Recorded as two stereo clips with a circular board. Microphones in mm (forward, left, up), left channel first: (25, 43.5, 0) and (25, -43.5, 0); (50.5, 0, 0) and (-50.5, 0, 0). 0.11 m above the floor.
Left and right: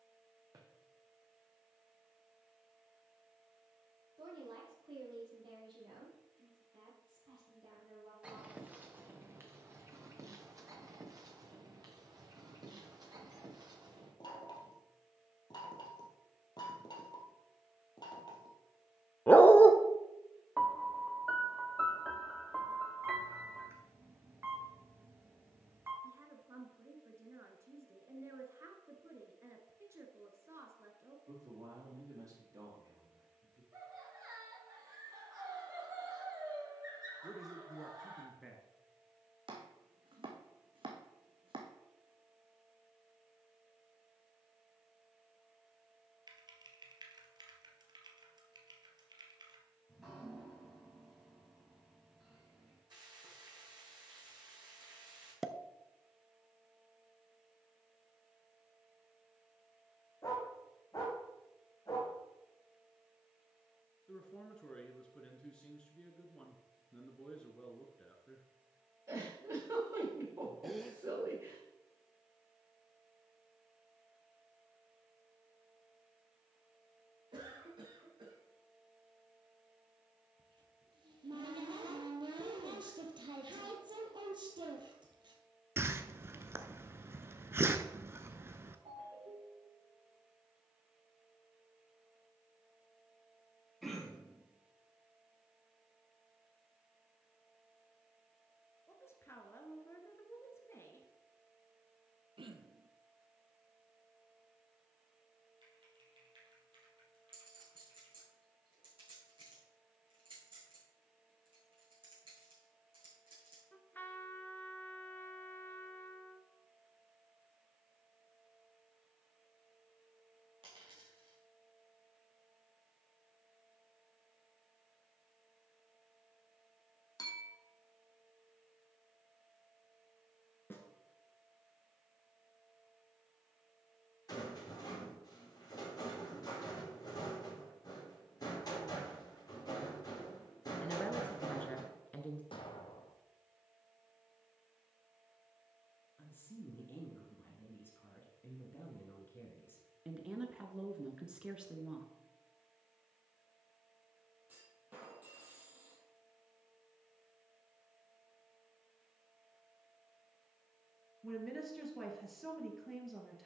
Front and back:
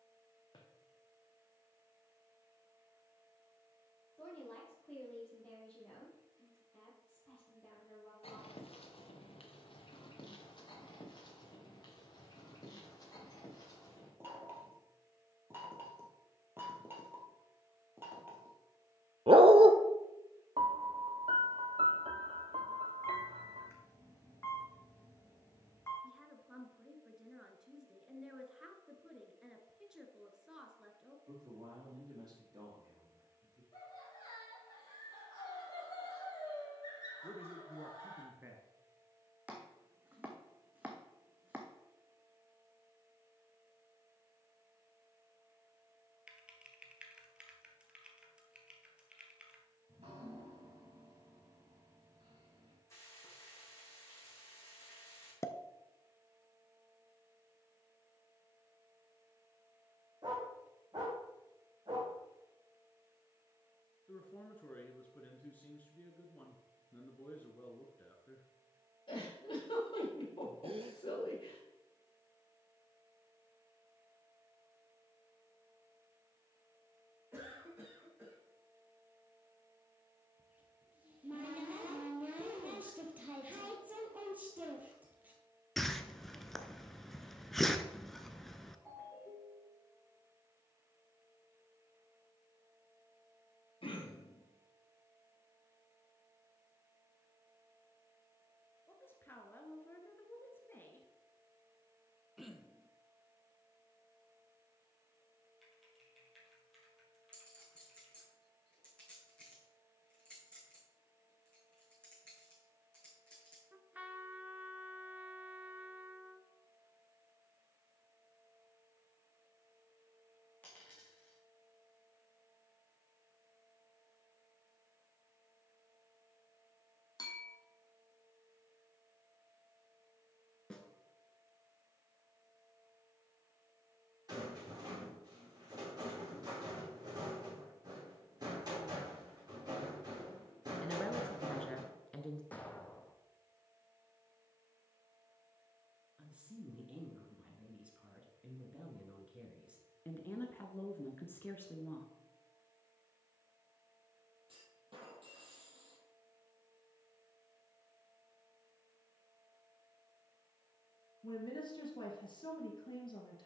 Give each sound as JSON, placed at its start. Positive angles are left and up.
{"t": 0.5, "sound": "a drawer", "azimuth_deg": -40, "distance_m": 2.0}
{"t": 4.2, "sound": "a woman speaking", "azimuth_deg": -75, "distance_m": 4.0}
{"t": 8.2, "sound": "footsteps", "azimuth_deg": -10, "distance_m": 1.8}
{"t": 14.2, "sound": "knocking", "azimuth_deg": 115, "distance_m": 1.9}
{"t": 19.3, "sound": "a dog barking", "azimuth_deg": 160, "distance_m": 0.9}
{"t": 20.6, "sound": "a piano", "azimuth_deg": 175, "distance_m": 0.7}
{"t": 23.0, "sound": "a camera shutter", "azimuth_deg": -45, "distance_m": 1.6}
{"t": 26.0, "sound": "a woman speaking", "azimuth_deg": -100, "distance_m": 1.4}
{"t": 31.3, "sound": "a man speaking", "azimuth_deg": -130, "distance_m": 3.5}
{"t": 33.7, "sound": "laughter", "azimuth_deg": -45, "distance_m": 4.5}
{"t": 37.2, "sound": "a man speaking", "azimuth_deg": -170, "distance_m": 1.2}
{"t": 39.5, "sound": "chopping", "azimuth_deg": -105, "distance_m": 1.5}
{"t": 46.3, "sound": "typing on a keyboard", "azimuth_deg": -100, "distance_m": 1.5}
{"t": 49.9, "sound": "dripping", "azimuth_deg": 180, "distance_m": 4.5}
{"t": 52.9, "sound": "frying", "azimuth_deg": -60, "distance_m": 5.0}
{"t": 55.4, "sound": "a pop", "azimuth_deg": -10, "distance_m": 0.6}
{"t": 60.2, "sound": "a dog barking", "azimuth_deg": 135, "distance_m": 3.0}
{"t": 64.1, "sound": "a man speaking", "azimuth_deg": 35, "distance_m": 1.1}
{"t": 69.1, "sound": "a giggle", "azimuth_deg": -35, "distance_m": 5.5}
{"t": 70.6, "sound": "a gasp", "azimuth_deg": 180, "distance_m": 0.8}
{"t": 77.3, "sound": "a cough", "azimuth_deg": -110, "distance_m": 4.0}
{"t": 80.4, "sound": "a cupboard door", "azimuth_deg": -105, "distance_m": 1.6}
{"t": 85.8, "sound": "a whoosh", "azimuth_deg": -85, "distance_m": 0.7}
{"t": 88.8, "sound": "a ringtone", "azimuth_deg": -80, "distance_m": 5.0}
{"t": 93.8, "sound": "throat clearing", "azimuth_deg": 0, "distance_m": 2.5}
{"t": 98.9, "sound": "a woman speaking", "azimuth_deg": 55, "distance_m": 1.3}
{"t": 102.4, "sound": "throat clearing", "azimuth_deg": -90, "distance_m": 0.8}
{"t": 105.6, "sound": "typing on a keyboard", "azimuth_deg": -85, "distance_m": 3.5}
{"t": 107.3, "sound": "a clink", "azimuth_deg": -80, "distance_m": 5.0}
{"t": 113.7, "sound": "a trumpet", "azimuth_deg": 125, "distance_m": 0.7}
{"t": 120.6, "sound": "a dropped coin", "azimuth_deg": -75, "distance_m": 3.0}
{"t": 127.2, "sound": "a bell", "azimuth_deg": 50, "distance_m": 1.9}
{"t": 130.7, "sound": "a snare drum", "azimuth_deg": 70, "distance_m": 1.3}
{"t": 134.3, "sound": "a rattle", "azimuth_deg": 135, "distance_m": 4.5}
{"t": 140.8, "sound": "a woman speaking", "azimuth_deg": 60, "distance_m": 1.1}
{"t": 142.5, "sound": "an explosion", "azimuth_deg": 75, "distance_m": 0.9}
{"t": 146.2, "sound": "a woman speaking", "azimuth_deg": 115, "distance_m": 1.7}
{"t": 150.1, "sound": "a woman speaking", "azimuth_deg": -25, "distance_m": 1.2}
{"t": 154.5, "sound": "a clunk", "azimuth_deg": -160, "distance_m": 3.0}
{"t": 161.2, "sound": "a woman speaking", "azimuth_deg": 0, "distance_m": 2.0}